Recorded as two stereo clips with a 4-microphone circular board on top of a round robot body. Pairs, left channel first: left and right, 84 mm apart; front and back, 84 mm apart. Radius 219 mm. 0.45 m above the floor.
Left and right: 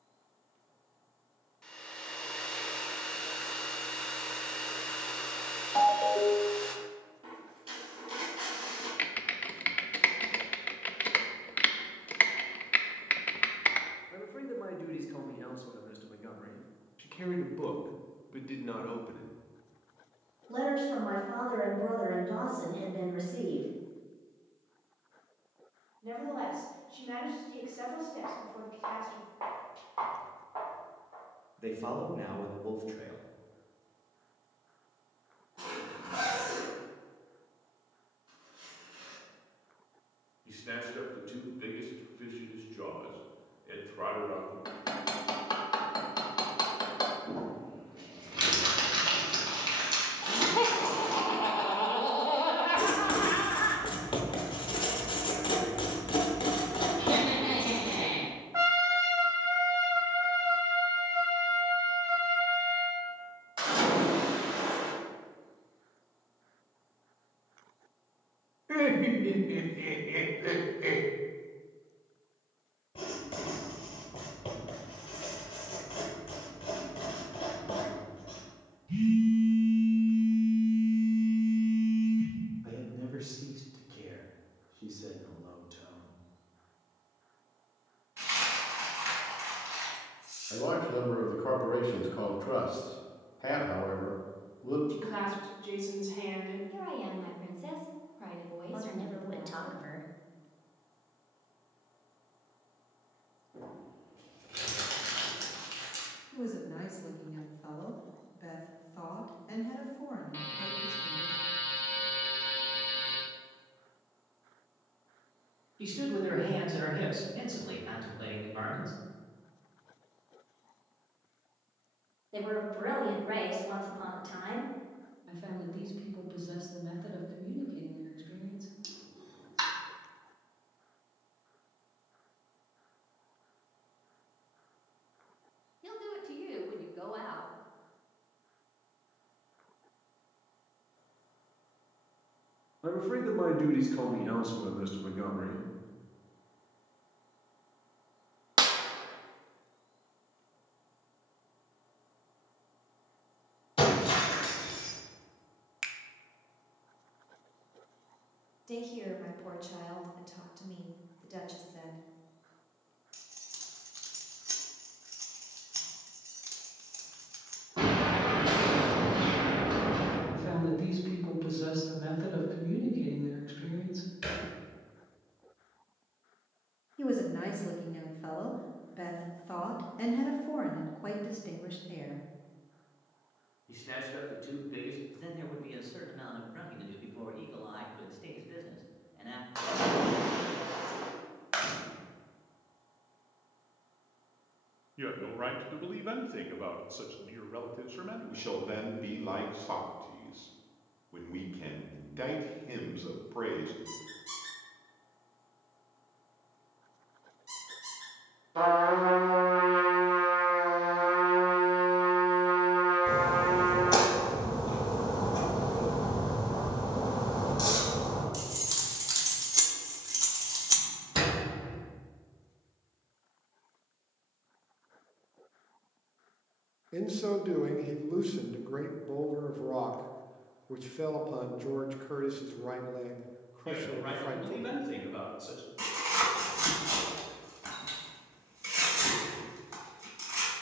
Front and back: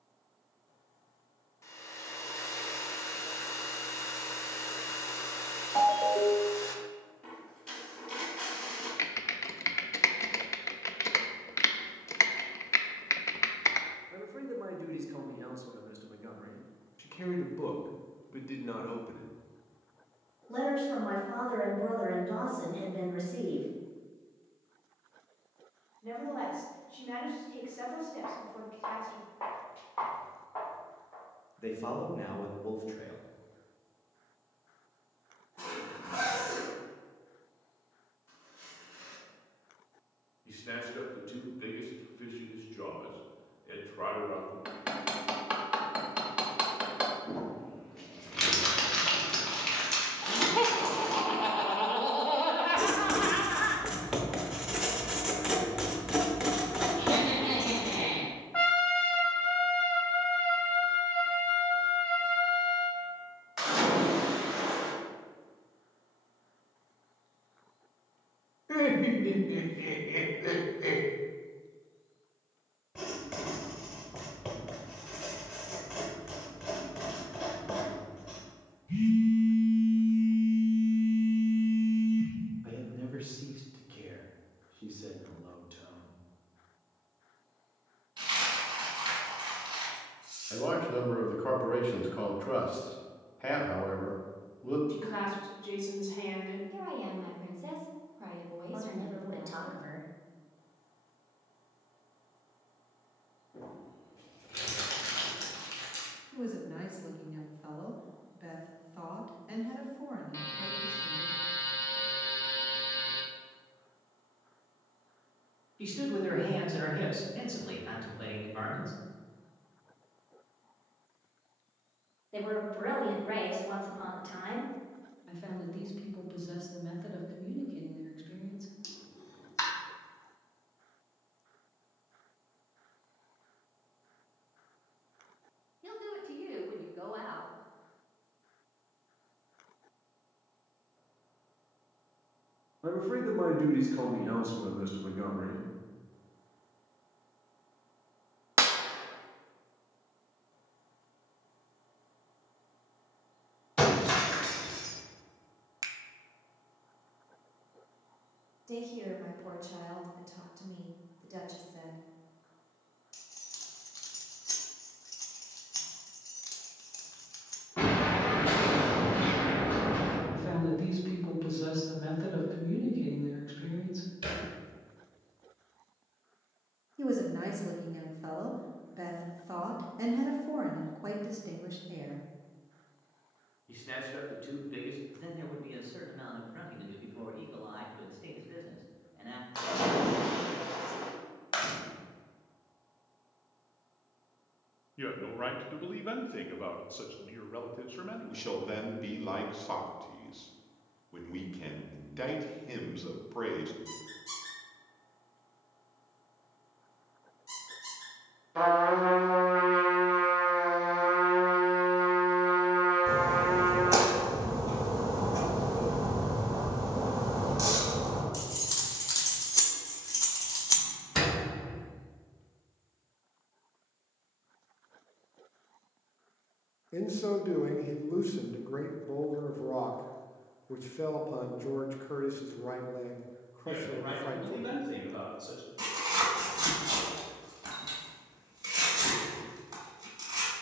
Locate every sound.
1.6 s a hair dryer: 15° left, 0.8 m
5.8 s a ringtone: 35° left, 0.7 m
7.2 s a dropped coin: 80° right, 1.7 m
9.0 s typing on a keyboard: 30° left, 0.5 m
14.1 s a man speaking: 145° left, 0.9 m
17.0 s a man speaking: 30° left, 0.8 m
20.5 s a woman speaking: 85° right, 1.8 m
26.0 s a woman speaking: 70° right, 1.7 m
28.2 s footsteps: 25° left, 0.6 m; by 31.2 s 75° right, 3 m
31.6 s a man speaking: 45° right, 1.0 m
35.6 s a zipper: 65° right, 1.8 m
40.5 s a man speaking: 45° right, 1.4 m
44.6 s hammering: 105° left, 0.8 m
47.3 s crumpling: 85° right, 1.4 m
50.2 s laughter: 60° left, 0.8 m
52.8 s writing: 95° left, 0.7 m
57.0 s laughter: 80° right, 1.3 m
58.5 s a trumpet: 65° right, 1.0 m
63.6 s a splash: 95° right, 1.8 m
68.7 s laughter: 35° right, 1.0 m
73.0 s writing: 90° left, 0.7 m
78.9 s a phone buzzing: 65° right, 0.8 m
82.6 s a man speaking: 115° right, 1.2 m
88.2 s a dropped coin: 150° right, 0.9 m
90.5 s a man speaking: 75° left, 0.9 m
94.9 s a woman speaking: 45° right, 1.9 m
96.7 s a woman speaking: 160° right, 1.5 m
98.7 s a woman speaking: 175° left, 1.2 m
103.5 s crumpling: 45° right, 1.7 m
106.3 s a woman speaking: 115° left, 1.3 m
110.3 s a buzzer: 35° left, 1.0 m
115.8 s a man speaking: 75° right, 1.9 m
122.3 s a woman speaking: 70° right, 1.9 m
125.3 s a woman speaking: 85° right, 1.4 m
128.8 s a pop: 50° right, 0.8 m
135.8 s a woman speaking: 160° right, 1.2 m
142.8 s a man speaking: 165° right, 0.9 m
148.6 s a snare drum: 125° right, 0.6 m
153.8 s breaking glass: 80° left, 0.7 m
155.8 s a finger snap: 170° right, 0.6 m
158.7 s a woman speaking: 175° left, 1.5 m
163.1 s keys jangling: 40° right, 0.8 m
167.8 s an explosion: 65° right, 1.0 m
170.3 s a woman speaking: 45° right, 1.8 m
174.2 s a thud: 175° right, 1.3 m
177.0 s a woman speaking: 150° left, 0.8 m
183.7 s a man speaking: 55° left, 1.1 m
185.1 s a man speaking: 170° right, 1.3 m
189.6 s a splash: 35° right, 0.9 m
191.5 s chewing: 15° right, 0.8 m
195.0 s a man speaking: 50° right, 0.8 m
198.3 s a man speaking: 90° right, 1.0 m
203.8 s a squeak: 45° right, 1.9 m
208.6 s a trumpet: 100° right, 1.1 m
213.1 s a splash: 130° left, 0.7 m
218.3 s keys jangling: 45° right, 1.0 m
221.2 s a door slam: 85° right, 1.9 m
226.9 s a man speaking: 15° right, 0.8 m
233.7 s a man speaking: 175° right, 1.8 m
235.8 s tearing paper: 140° right, 1.4 m